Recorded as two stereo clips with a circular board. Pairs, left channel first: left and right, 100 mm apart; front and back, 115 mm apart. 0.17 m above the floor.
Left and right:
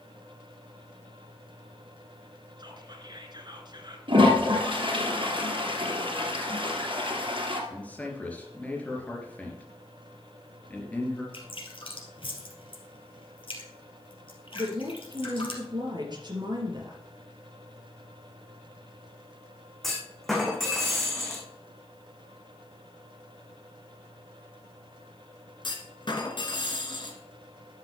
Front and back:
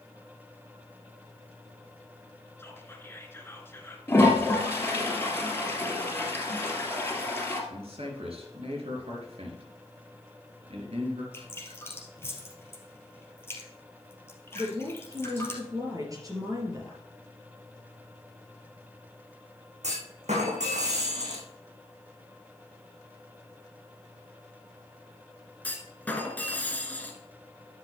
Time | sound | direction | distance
2.6 | whispering | 65° right | 2 m
4.1 | a toilet flushing | 70° right | 3 m
7.7 | a man speaking | 165° left | 3.5 m
11.3 | dripping | 70° left | 2.5 m
14.6 | a woman speaking | 125° right | 3.5 m
19.8 | a clunk | 175° left | 2.5 m
25.6 | a clunk | 75° left | 1.7 m